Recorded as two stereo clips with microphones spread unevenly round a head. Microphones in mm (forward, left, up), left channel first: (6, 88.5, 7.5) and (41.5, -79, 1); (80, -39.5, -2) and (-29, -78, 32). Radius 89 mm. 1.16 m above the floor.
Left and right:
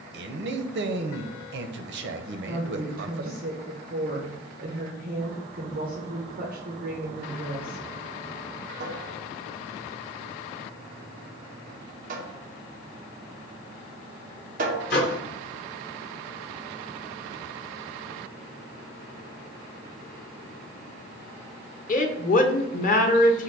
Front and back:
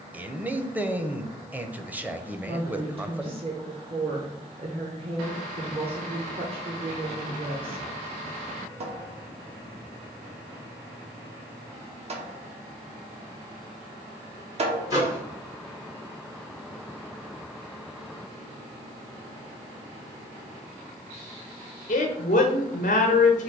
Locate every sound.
0.1 s a man speaking: 75° right, 0.6 m
2.5 s a woman speaking: 115° right, 0.9 m
8.8 s a cupboard door: 130° right, 0.7 m
14.9 s a microwave: 135° left, 0.8 m
21.9 s a woman speaking: 60° left, 0.7 m